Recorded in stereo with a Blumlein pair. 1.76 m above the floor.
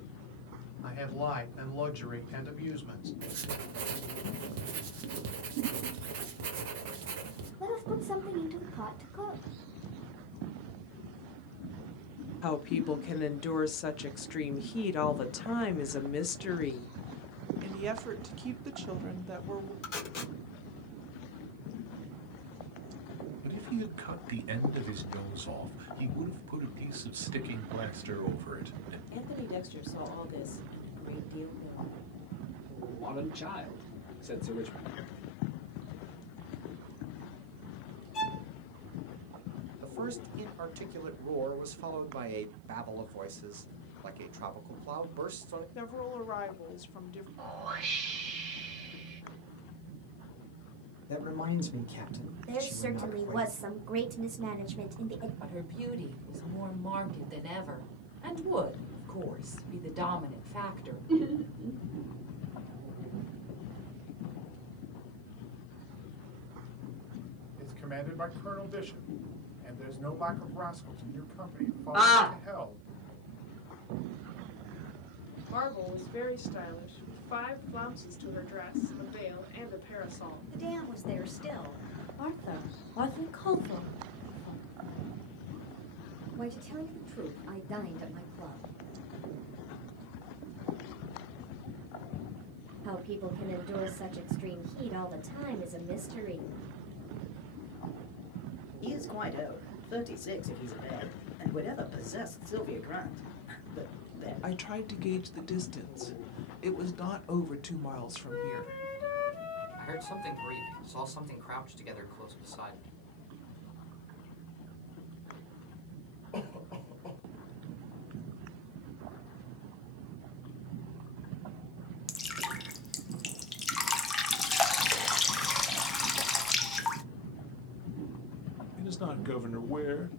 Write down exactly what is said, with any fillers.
I have light and luxury and amusements. Let us put something into the pot to cook. How people can endure such extreme heat all the time is a mystery. In the effort to keep the children that were... But if he had cut the end of his nose off, he would have put a piece of sticking plaster over it. Anthony Dexter saw all this and a great deal more. What a child, said Sir Richmond. The first inarticulate roar was followed by a babble of voices, like a tropical cloud bursts on several arrivals from different... That reminds me, Captain. There certainly was some great mismanagement in the... But her beauty was more marked than ever, and would, of course, be the dominant factor. It's commanded by Colonel Bishop, and there's no lack of rascals in your company falling ah. to hell. Marble was very stylish, with five flounces to her dress, a veil, and a parasol. The dam was there still. Arthur, Arthur Colville. Why, to tell you the truth, I dined at my club. How people can endure such extreme heat all the time is a mystery. He is quite old, thirty-six if he's a man, and would ever possess Sylvia Grant. But then... I tried to gauge the distance. It was not over two miles from here. I heard something breathing, saw something crouched together close beside me. It is not Governor Ware.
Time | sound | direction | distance
0.8 | a man speaking | 45° left | 1.6 m
3.2 | writing | 45° right | 0.7 m
7.6 | a woman speaking | straight ahead | 0.7 m
12.4 | a woman speaking | 35° left | 0.6 m
17.6 | a woman speaking | 25° right | 0.7 m
19.8 | tape being pulled | 35° left | 1.4 m
23.4 | a man speaking | 60° right | 0.7 m
29.1 | a woman speaking | 60° left | 0.7 m
33.0 | a man speaking | 15° left | 1.2 m
38.1 | a violin | 30° left | 1.0 m
39.8 | a man speaking | 55° right | 0.6 m
45.8 | a woman speaking | 45° left | 0.6 m
47.4 | a whoosh | 30° right | 1.2 m
51.1 | a man speaking | 60° left | 1.4 m
52.5 | a woman speaking | 30° right | 1.0 m
55.4 | a woman speaking | 15° right | 1.4 m
61.1 | laughter | 15° right | 1.1 m
67.6 | a man speaking | 10° left | 1.7 m
71.9 | a scream | straight ahead | 0.9 m
75.5 | a woman speaking | 55° left | 1.0 m
80.5 | a woman speaking | 5° right | 1.5 m
82.2 | a woman speaking | 50° left | 0.8 m
86.4 | a woman speaking | 20° right | 1.0 m
92.8 | a woman speaking | 40° right | 1.0 m
98.8 | a man speaking | 45° left | 0.9 m
104.4 | a woman speaking | 30° left | 0.9 m
108.3 | a flute | 35° left | 1.7 m
109.8 | a man speaking | 25° left | 1.9 m
116.3 | a cough | 25° left | 1.9 m
122.1 | dripping | 10° left | 0.5 m
128.8 | a man speaking | 25° left | 0.8 m